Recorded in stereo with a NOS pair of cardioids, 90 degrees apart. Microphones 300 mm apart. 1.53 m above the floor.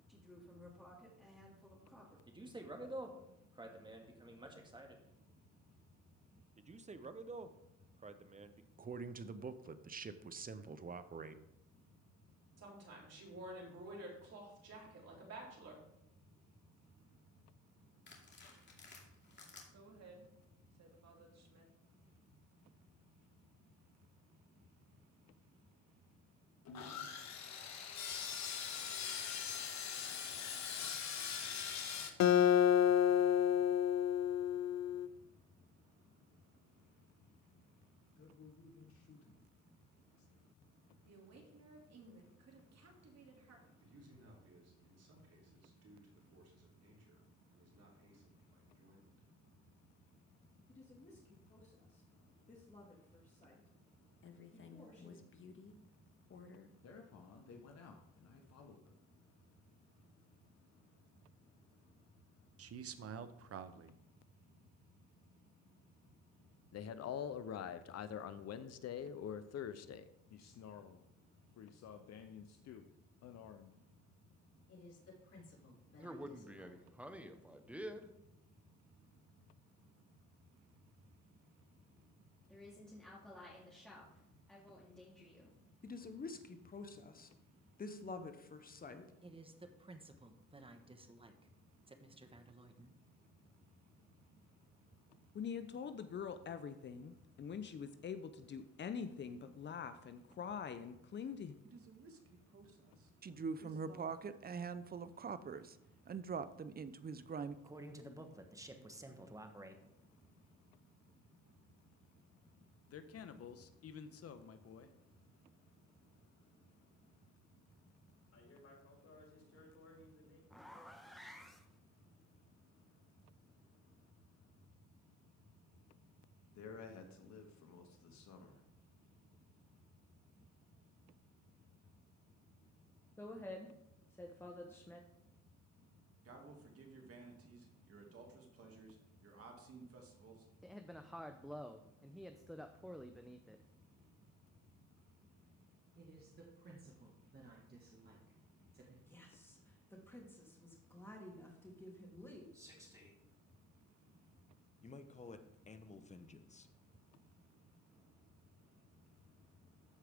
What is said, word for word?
She drew from her pocket a handful of copper. Did you say Ruggido? Cried the man, becoming much excited. Did you say Ruggido? Cried the man. According to the booklet, the ship was simple to operate. Sometimes she wore an embroidered cloth jacket like a bachelor. Go ahead, said Father Schmidt. The Awakener of England could have captivated her. The using now is, in some cases, due to the forces of nature, and is not hastened by enjoyment. It is a risky process, this love at first sight. Everything was beauty, order. Thereupon they went out, and I followed them. She smiled proudly. They had all arrived either on Wednesday or Thursday. He snarled, for he saw Banyan stoop, unarmed. It is the principle that there wouldn't be any honey if I did. There isn't an alkali in the shop. I won't endanger you. It is a risky process, this love at first sight. It is the principle that I dislike, said Mister van der Luyden. When he had told the girl everything, and when she was able to do anything but laugh and cry and cling to him, it is a risky process. She drew from her pocket a handful of coppers and dropped them into his grimy. According to the booklet, the ship was simple to operate. They're cannibals, even so, my boy. I hereby authorize his territory in the name of There I had to live for most of the summer. Go ahead, said Father Schmidt. God will forgive your vanities, your adulterous pleasures, your obscene festivals. It had been a hard blow, and he had stood up poorly beneath it. It is the principle that I dislike, said it. Yes, the princess was glad enough to give him leave. Sixty. You might call it animal vengeance.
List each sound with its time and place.
0.1 s a woman speaking: straight ahead, 2.5 m
2.3 s a man speaking: 15° right, 1.9 m
6.6 s a man speaking: 25° right, 0.8 m
8.8 s a man speaking: 30° right, 0.7 m
12.6 s a woman speaking: 55° right, 3.5 m
18.1 s tearing paper: 35° left, 2.5 m
19.7 s a woman speaking: 65° right, 2 m
26.6 s sawing: 65° left, 1.3 m
32.2 s a guitar: 70° left, 0.6 m
38.2 s a man speaking: 50° left, 4 m
41.0 s a woman speaking: 60° right, 2.5 m
43.8 s a man speaking: 55° right, 3.5 m
50.7 s a woman speaking: 25° left, 2 m
54.2 s a woman speaking: 45° left, 1.3 m
56.8 s a man speaking: 60° left, 1.2 m
62.6 s a man speaking: 50° right, 0.8 m
66.7 s a man speaking: 55° left, 0.8 m
70.3 s a man speaking: 60° left, 0.7 m
74.7 s a woman speaking: 55° left, 5 m
76.0 s a man speaking: 5° right, 1.1 m
82.5 s a woman speaking: 5° left, 2.5 m
85.8 s a woman speaking: 30° left, 1.2 m
89.2 s a woman speaking: 20° right, 1.2 m
95.3 s a woman speaking: 40° left, 0.6 m
101.6 s a woman speaking: 50° right, 1.8 m
103.2 s a woman speaking: 30° right, 0.6 m
107.6 s a man speaking: 10° right, 1.3 m
112.9 s a man speaking: 55° left, 1.0 m
118.3 s a man speaking: 60° left, 5 m
120.5 s a zipper: straight ahead, 1.1 m
126.5 s a man speaking: 70° left, 1.6 m
133.2 s a woman speaking: 5° left, 1.1 m
136.2 s a man speaking: 50° right, 2.5 m
140.6 s a man speaking: straight ahead, 0.6 m
145.9 s a woman speaking: 30° right, 1.8 m
149.1 s a woman speaking: 10° left, 3 m
152.5 s a man speaking: 10° right, 3.5 m
154.8 s a man speaking: 25° left, 0.9 m